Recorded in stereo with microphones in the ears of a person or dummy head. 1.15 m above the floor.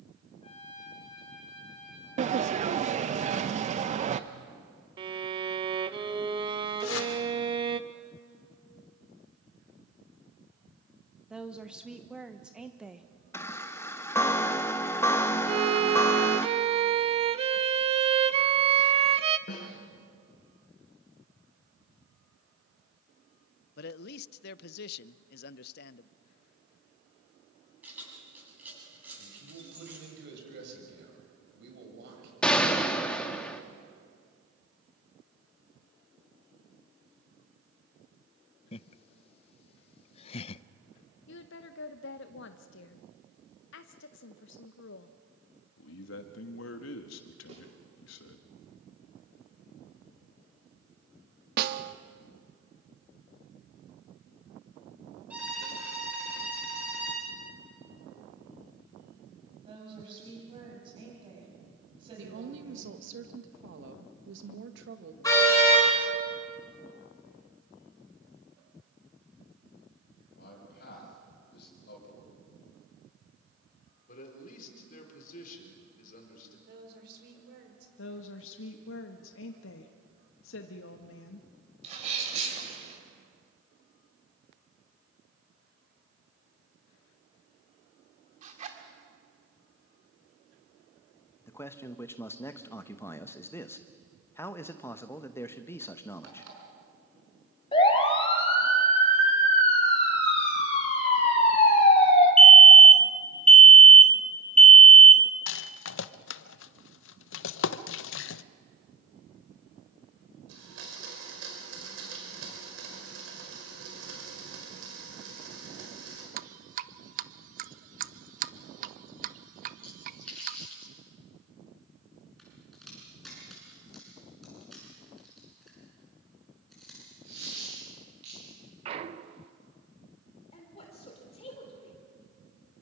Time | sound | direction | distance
0.4 | a trumpet | 30° left (ahead or behind) | 9 m
2.2 | a sliding door | 35° right (ahead or behind) | 0.7 m
5.0 | a violin | 25° right (ahead or behind) | 0.6 m
6.8 | a whoosh | 85° left | 2.5 m
11.3 | a woman speaking | 5° right (ahead or behind) | 1.0 m
13.3 | a chime | 15° left (ahead or behind) | 0.7 m
15.5 | a violin | 30° right (ahead or behind) | 0.5 m
19.5 | a snare drum | 60° left (ahead or behind) | 4.5 m
23.8 | a man speaking | 60° left (ahead or behind) | 0.5 m
27.8 | keys jangling | 10° right (ahead or behind) | 7.5 m
29.2 | a man speaking | 70° right (ahead or behind) | 7 m
32.4 | a gunshot | 10° left (ahead or behind) | 1.1 m
38.7 | laughter | 35° left (ahead or behind) | 0.5 m
41.3 | a woman speaking | 70° left (ahead or behind) | 0.7 m
45.8 | a man speaking | 80° left | 1.3 m
47.5 | footsteps | 35° right (ahead or behind) | 10 m
51.6 | a snare drum | 60° right (ahead or behind) | 0.9 m
55.3 | a violin | 5° right (ahead or behind) | 4.5 m
59.6 | a woman speaking | 30° right (ahead or behind) | 6 m
62.1 | a woman speaking | 60° right (ahead or behind) | 1.6 m
65.2 | a car horn | 20° left (ahead or behind) | 7 m
70.3 | a man speaking | 60° left (ahead or behind) | 5 m
74.1 | a man speaking | 50° left (ahead or behind) | 4 m
76.7 | a woman speaking | 60° right (ahead or behind) | 5 m
78.0 | a woman speaking | 80° left | 1.0 m
81.8 | a sneeze | 40° right (ahead or behind) | 7 m
88.4 | a zipper | 40° right (ahead or behind) | 1.9 m
91.5 | a man speaking | 15° left (ahead or behind) | 0.9 m
96.2 | an alarm clock | 75° right (ahead or behind) | 5 m
97.7 | a siren | 30° left (ahead or behind) | 2.5 m
102.4 | a fire alarm | 5° left (ahead or behind) | 1.2 m
105.5 | a rattle | 75° left (ahead or behind) | 0.5 m
110.5 | a blender | 75° right (ahead or behind) | 5.5 m
116.4 | dripping | 40° right (ahead or behind) | 0.5 m
119.8 | a splash | 5° left (ahead or behind) | 8 m
122.4 | a crack | 5° left (ahead or behind) | 6.5 m
127.2 | a dropped coin | 70° right (ahead or behind) | 8 m
128.8 | a clunk | 35° right (ahead or behind) | 0.7 m
130.5 | a woman speaking | 35° left (ahead or behind) | 4.5 m